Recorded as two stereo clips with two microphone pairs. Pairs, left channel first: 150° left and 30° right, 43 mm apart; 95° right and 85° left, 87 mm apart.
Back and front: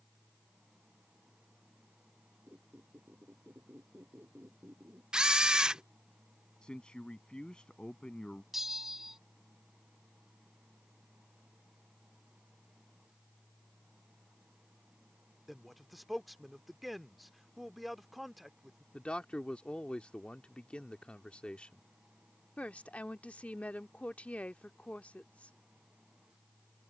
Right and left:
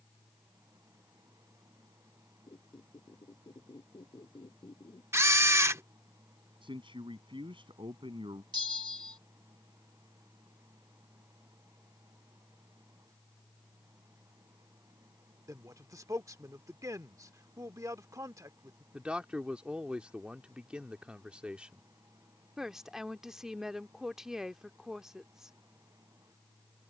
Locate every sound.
2.5 s a squeak: 70° right
5.1 s a camera shutter: 35° left
6.6 s a man speaking: 80° left
8.5 s a bell: 55° left
15.5 s a man speaking: 55° left
18.9 s a man speaking: 150° left
22.6 s a woman speaking: 165° left